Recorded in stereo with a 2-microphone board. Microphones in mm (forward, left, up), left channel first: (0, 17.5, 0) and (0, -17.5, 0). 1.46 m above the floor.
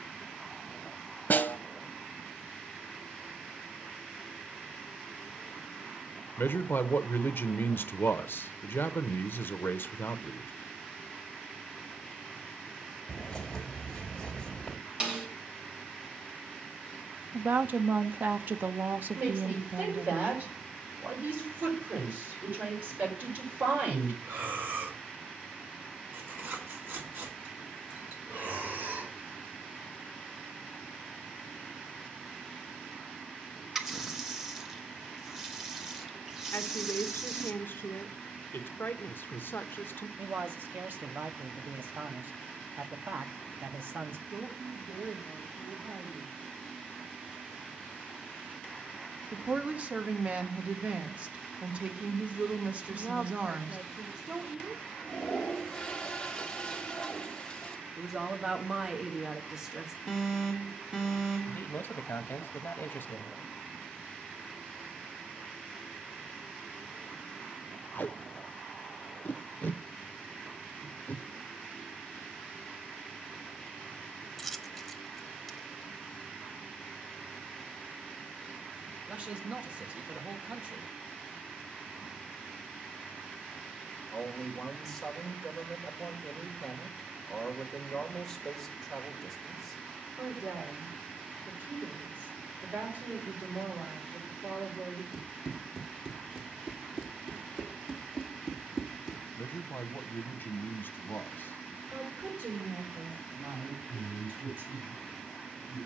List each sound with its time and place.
1.3 s a snare drum: 55° left (ahead or behind), 0.6 m
6.4 s a man speaking: 75° left (ahead or behind), 0.6 m
13.1 s a bird: 20° left (ahead or behind), 1.9 m
15.0 s a snare drum: 25° right (ahead or behind), 2.5 m
17.3 s a woman speaking: 55° right (ahead or behind), 0.6 m
19.1 s a woman speaking: 55° right (ahead or behind), 4.5 m
24.2 s breathing: 70° right (ahead or behind), 5.5 m
26.1 s tearing paper: 75° right (ahead or behind), 2 m
28.3 s breathing: 65° right (ahead or behind), 4 m
33.8 s a running tap: 10° right (ahead or behind), 1.0 m
36.5 s a woman speaking: 70° left (ahead or behind), 0.7 m
40.2 s a man speaking: 60° right (ahead or behind), 1.0 m
44.3 s a woman speaking: 40° right (ahead or behind), 2 m
49.3 s a woman speaking: 35° right (ahead or behind), 1.1 m
52.9 s a woman speaking: 15° right (ahead or behind), 1.0 m
55.0 s a toilet flushing: 15° left (ahead or behind), 1.8 m
58.0 s a woman speaking: 10° right (ahead or behind), 0.8 m
60.1 s an alarm: 15° right (ahead or behind), 2.5 m
61.5 s a man speaking: 75° left (ahead or behind), 0.9 m
68.0 s tape being pulled: 60° left (ahead or behind), 0.5 m
74.4 s a dropped coin: centre (ahead or behind), 0.8 m
79.1 s a man speaking: 30° right (ahead or behind), 1.5 m
84.1 s a man speaking: centre (ahead or behind), 2.5 m
90.2 s a woman speaking: 70° right (ahead or behind), 5 m
95.1 s running footsteps: 25° right (ahead or behind), 1.7 m; by 99.2 s centre (ahead or behind), 2.5 m
99.4 s a man speaking: 60° left (ahead or behind), 0.7 m
101.9 s a woman speaking: 80° right, 6.5 m
103.3 s a woman speaking: 80° right, 4 m